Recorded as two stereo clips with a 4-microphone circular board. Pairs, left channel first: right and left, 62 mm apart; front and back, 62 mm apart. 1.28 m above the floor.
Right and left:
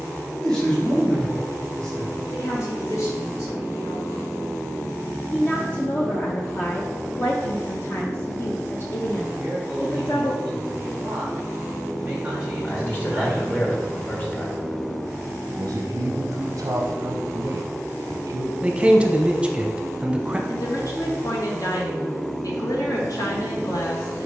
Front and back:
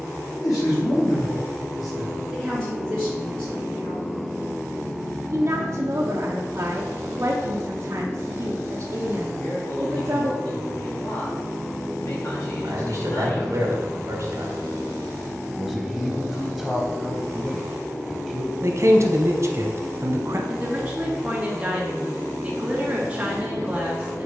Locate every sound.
0.4 s a man speaking: 15° right, 2 m
2.3 s a woman speaking: 85° right, 2 m
5.3 s a woman speaking: 140° right, 0.7 m
9.3 s a man speaking: 15° left, 2.5 m
12.6 s a man speaking: 145° right, 1.7 m
15.6 s a man speaking: 80° left, 0.7 m
18.6 s a man speaking: 155° left, 0.9 m
20.5 s a woman speaking: 110° right, 1.8 m